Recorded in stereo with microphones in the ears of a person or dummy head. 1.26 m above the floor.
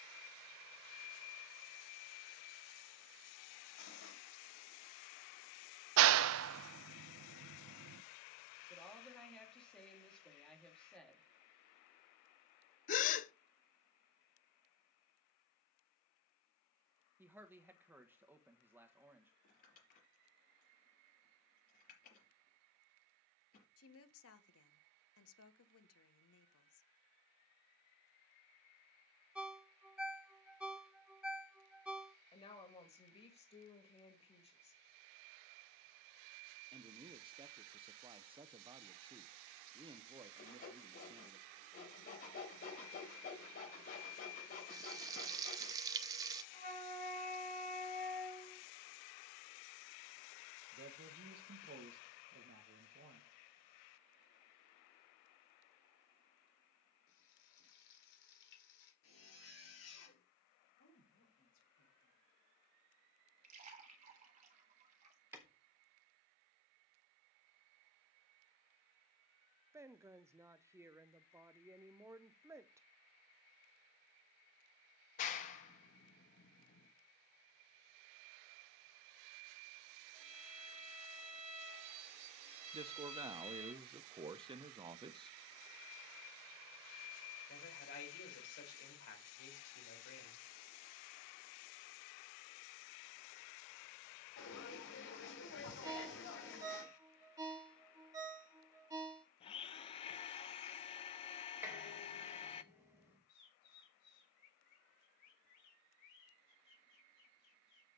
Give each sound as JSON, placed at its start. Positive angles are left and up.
{"t": 3.8, "sound": "cutlery clinking", "side_deg": 85, "distance_m": 4.0}
{"t": 6.0, "sound": "a clap", "side_deg": -70, "distance_m": 0.6}
{"t": 8.7, "sound": "a woman speaking", "side_deg": 5, "distance_m": 2.5}
{"t": 12.9, "sound": "a gasp", "side_deg": 40, "distance_m": 0.5}
{"t": 17.2, "sound": "a man speaking", "side_deg": -5, "distance_m": 1.0}
{"t": 19.4, "sound": "crumpling", "side_deg": 50, "distance_m": 5.0}
{"t": 23.8, "sound": "a woman speaking", "side_deg": 65, "distance_m": 1.1}
{"t": 29.4, "sound": "a ringtone", "side_deg": -5, "distance_m": 0.6}
{"t": 32.3, "sound": "a woman speaking", "side_deg": 30, "distance_m": 2.0}
{"t": 36.7, "sound": "a man speaking", "side_deg": -25, "distance_m": 0.8}
{"t": 40.4, "sound": "sawing", "side_deg": 45, "distance_m": 3.0}
{"t": 44.7, "sound": "frying", "side_deg": -20, "distance_m": 0.8}
{"t": 46.5, "sound": "a flute", "side_deg": 45, "distance_m": 2.0}
{"t": 50.7, "sound": "a man speaking", "side_deg": -55, "distance_m": 1.8}
{"t": 57.1, "sound": "frying", "side_deg": 80, "distance_m": 2.5}
{"t": 59.0, "sound": "a zipper", "side_deg": 75, "distance_m": 5.0}
{"t": 60.8, "sound": "a woman speaking", "side_deg": 70, "distance_m": 4.5}
{"t": 63.4, "sound": "a splash", "side_deg": -40, "distance_m": 2.0}
{"t": 65.3, "sound": "a clap", "side_deg": -15, "distance_m": 3.5}
{"t": 69.7, "sound": "a woman speaking", "side_deg": -15, "distance_m": 0.6}
{"t": 75.2, "sound": "a clap", "side_deg": 40, "distance_m": 1.6}
{"t": 80.1, "sound": "a violin", "side_deg": -35, "distance_m": 3.0}
{"t": 82.7, "sound": "a man speaking", "side_deg": -25, "distance_m": 0.5}
{"t": 87.5, "sound": "a man speaking", "side_deg": 55, "distance_m": 4.5}
{"t": 94.4, "sound": "frying", "side_deg": 70, "distance_m": 2.0}
{"t": 95.8, "sound": "a ringtone", "side_deg": -20, "distance_m": 1.9}
{"t": 99.4, "sound": "a blender", "side_deg": 40, "distance_m": 0.6}
{"t": 101.6, "sound": "dishes clattering", "side_deg": -10, "distance_m": 3.5}
{"t": 103.3, "sound": "a bird", "side_deg": 80, "distance_m": 5.0}